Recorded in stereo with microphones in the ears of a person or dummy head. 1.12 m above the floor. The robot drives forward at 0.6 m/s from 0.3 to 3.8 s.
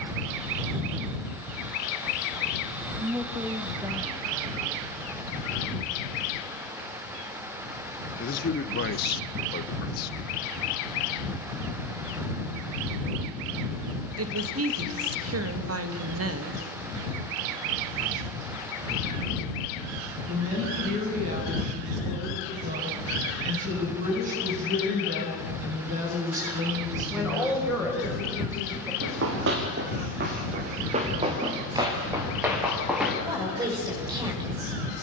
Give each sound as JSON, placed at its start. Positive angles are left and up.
{"t": 3.0, "sound": "a woman speaking", "side_deg": -25, "distance_m": 0.7}
{"t": 8.2, "sound": "a man speaking", "side_deg": 55, "distance_m": 1.1}
{"t": 14.2, "sound": "a woman speaking", "side_deg": -70, "distance_m": 1.7}
{"t": 20.3, "sound": "a woman speaking", "side_deg": -40, "distance_m": 10.0}
{"t": 27.1, "sound": "a woman speaking", "side_deg": -15, "distance_m": 6.5}
{"t": 29.0, "sound": "running footsteps", "side_deg": -70, "distance_m": 4.0}
{"t": 33.2, "sound": "a woman speaking", "side_deg": -15, "distance_m": 6.0}